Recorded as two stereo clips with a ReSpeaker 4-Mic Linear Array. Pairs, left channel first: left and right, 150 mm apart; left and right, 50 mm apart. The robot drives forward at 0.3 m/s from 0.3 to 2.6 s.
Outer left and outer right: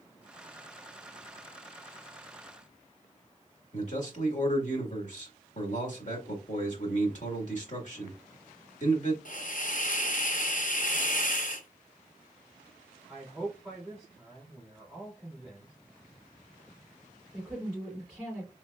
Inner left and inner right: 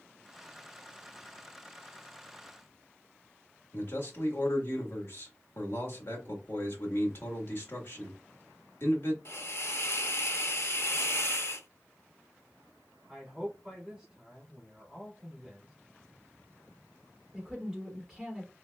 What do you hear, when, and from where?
3.7 s a man speaking: 55° left (ahead or behind), 1.5 m
9.2 s a hiss: 60° left (ahead or behind), 0.6 m
13.1 s a man speaking: 5° right (ahead or behind), 2.5 m
17.3 s a woman speaking: 5° right (ahead or behind), 3 m